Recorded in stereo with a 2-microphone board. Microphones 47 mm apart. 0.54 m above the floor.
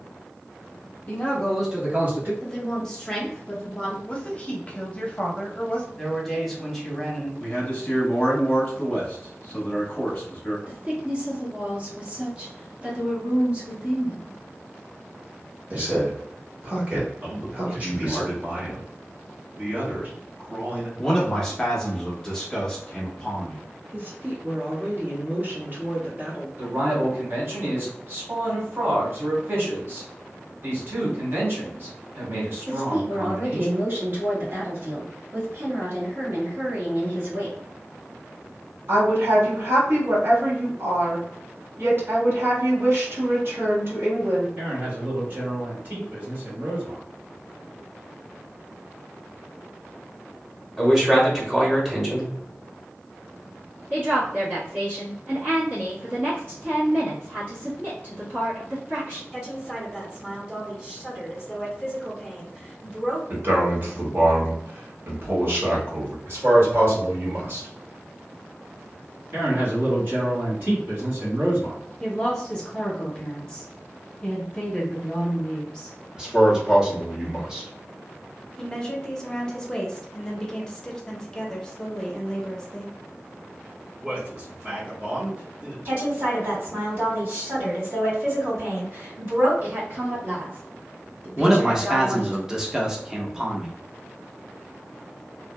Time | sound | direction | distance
1.1 | a man speaking | 35° left (ahead or behind) | 1.0 m
2.4 | a woman speaking | 10° left (ahead or behind) | 1.0 m
4.1 | a woman speaking | 25° left (ahead or behind) | 0.8 m
6.0 | a man speaking | centre (ahead or behind) | 1.1 m
7.4 | a man speaking | 25° left (ahead or behind) | 0.9 m
10.7 | a woman speaking | 25° right (ahead or behind) | 1.0 m
15.7 | a man speaking | 30° right (ahead or behind) | 1.5 m
17.2 | a man speaking | 35° right (ahead or behind) | 1.1 m
21.0 | a man speaking | 10° left (ahead or behind) | 1.1 m
23.9 | a woman speaking | 40° right (ahead or behind) | 0.9 m
26.6 | a man speaking | 50° right (ahead or behind) | 1.3 m
32.7 | a woman speaking | 50° right (ahead or behind) | 1.5 m
38.9 | a woman speaking | 55° right (ahead or behind) | 1.4 m
44.6 | a man speaking | 35° right (ahead or behind) | 1.8 m
50.8 | a man speaking | 5° right (ahead or behind) | 1.1 m
53.9 | a woman speaking | 35° right (ahead or behind) | 1.3 m
59.3 | a woman speaking | 15° right (ahead or behind) | 1.1 m
63.3 | a man speaking | 45° right (ahead or behind) | 1.4 m
66.3 | a man speaking | 55° right (ahead or behind) | 1.9 m
69.3 | a man speaking | 50° right (ahead or behind) | 1.8 m
72.0 | a woman speaking | 10° left (ahead or behind) | 1.1 m
76.2 | a man speaking | 15° right (ahead or behind) | 0.9 m
78.6 | a woman speaking | 15° left (ahead or behind) | 0.7 m
84.0 | a man speaking | 30° right (ahead or behind) | 1.7 m
85.8 | a woman speaking | 50° right (ahead or behind) | 2.0 m
89.6 | a woman speaking | 45° right (ahead or behind) | 1.2 m
91.4 | a man speaking | 10° right (ahead or behind) | 0.7 m